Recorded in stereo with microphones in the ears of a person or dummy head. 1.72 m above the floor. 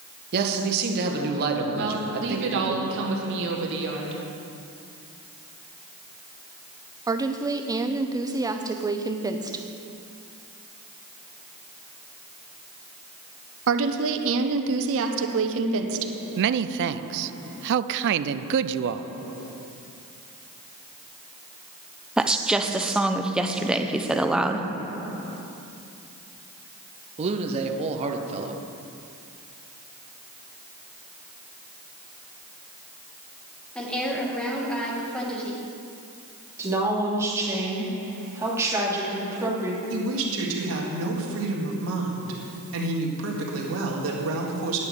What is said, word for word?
Yes, and they seem to have a new light over there. Well, leave it all and come with me over the yard. Ardently and enthusiastically convinced. Ardently and enthusiastically convinced. Many thanks. How kind and good you are. That's just a song of yesterday, he said aloud. Balloon is a wholehearted fellow. An air of round-eyed profundity. Knowledge chain, how tragic and appropriate. He wished you to have no freedom of mind, and he knew perfectly well that Ralph was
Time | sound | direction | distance
0.3 | a man speaking | 55° right (ahead or behind) | 1.5 m
1.8 | a woman speaking | 65° right (ahead or behind) | 1.3 m
7.1 | a woman speaking | 15° right (ahead or behind) | 0.6 m
13.7 | a woman speaking | 70° right (ahead or behind) | 1.0 m
16.4 | a man speaking | 60° right (ahead or behind) | 0.5 m
22.2 | a woman speaking | 5° right (ahead or behind) | 0.7 m
27.2 | a man speaking | 35° right (ahead or behind) | 0.8 m
33.8 | a woman speaking | 5° left (ahead or behind) | 2.5 m
36.6 | a woman speaking | 20° right (ahead or behind) | 3 m
39.9 | a woman speaking | 70° right (ahead or behind) | 2 m